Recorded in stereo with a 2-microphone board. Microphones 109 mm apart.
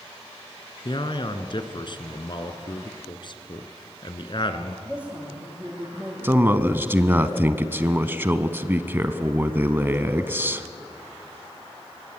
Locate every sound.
0.8 s a man speaking: 45° left (ahead or behind), 1.7 m
4.8 s a woman speaking: 5° right (ahead or behind), 4.5 m
6.2 s a man speaking: 20° right (ahead or behind), 1.0 m